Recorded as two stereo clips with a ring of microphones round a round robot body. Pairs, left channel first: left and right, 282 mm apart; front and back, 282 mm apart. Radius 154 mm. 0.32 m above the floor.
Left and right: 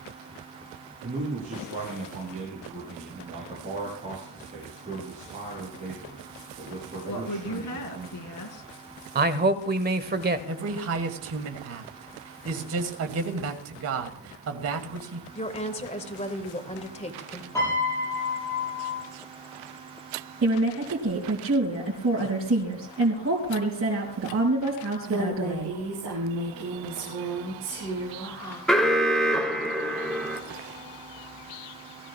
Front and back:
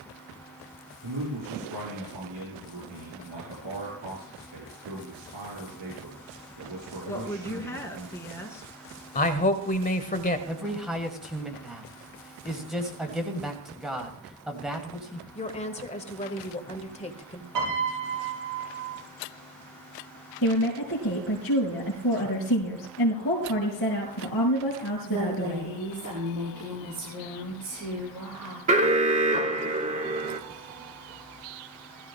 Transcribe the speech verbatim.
The moon was just riding upon the edge of the ravine, and like a bar across the space, there was a spire of vision that was forever. What would you have, he asked. I hope we may forget every highest human act is just a giving back to God of that which he... Your answer as to whether you will undertake to continue. They were met at the gate with Julia and four other seniors, and the whole party set out for the omnibus house without delay. The ladies are making this room too hot.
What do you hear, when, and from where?
1.0 s a man speaking: 155° right, 5.5 m
7.1 s a woman speaking: 80° left, 3 m
9.2 s a man speaking: 50° right, 1.2 m
10.5 s a man speaking: 90° right, 2.5 m
15.3 s a woman speaking: 45° left, 1.7 m
17.6 s a piano: 170° left, 7 m
20.4 s a woman speaking: 50° right, 4 m
25.0 s a woman speaking: 130° right, 6.5 m
28.7 s an alarm: 175° left, 1.2 m